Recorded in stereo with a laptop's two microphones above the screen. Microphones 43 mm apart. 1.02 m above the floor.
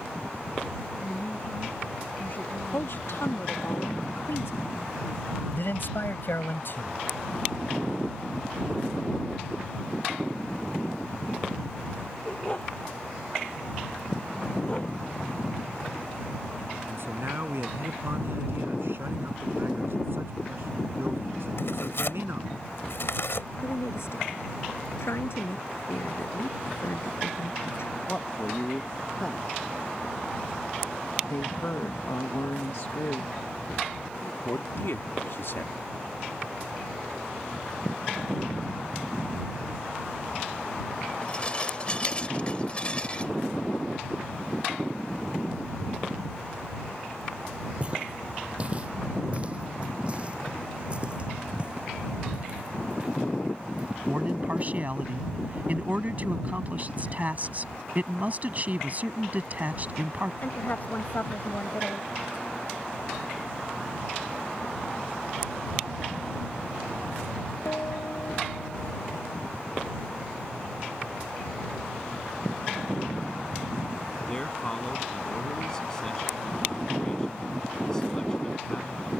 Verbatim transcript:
Hold your tongue, little boy. Please. It inspired Carolyn too. And so now we have hit upon the idea of shutting up the braggers with such questionable buildings as they may not. Putting it still. Trying to make clear that we prefer the open country. What will you expect? They heard our worms through. Report here, she said. Born in partiality, in order to accomplish its tasks, it must achieve a certain detached impart. And perhaps one suffers and one bitterly. There followed an orderly succession of operation, the selection of pattern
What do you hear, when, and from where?
1.0 s a woman speaking: 45° left (ahead or behind)
2.7 s a woman speaking: 70° left (ahead or behind)
5.5 s a man speaking: 55° left (ahead or behind)
12.2 s a dog barking: 25° left (ahead or behind)
16.9 s a man speaking: 60° right (ahead or behind)
21.6 s tearing paper: 65° left (ahead or behind)
23.6 s a woman speaking: 70° left (ahead or behind)
28.1 s a man speaking: 20° left (ahead or behind)
31.2 s a woman speaking: 65° left (ahead or behind)
34.2 s a man speaking: 60° left (ahead or behind)
41.2 s dishes clattering: 25° left (ahead or behind)
47.8 s footsteps: 25° right (ahead or behind); by 54.9 s 20° right (ahead or behind)
54.1 s a man speaking: 35° right (ahead or behind)
60.4 s a woman speaking: 40° left (ahead or behind)
67.7 s a piano: 65° left (ahead or behind)
74.3 s a man speaking: 15° left (ahead or behind)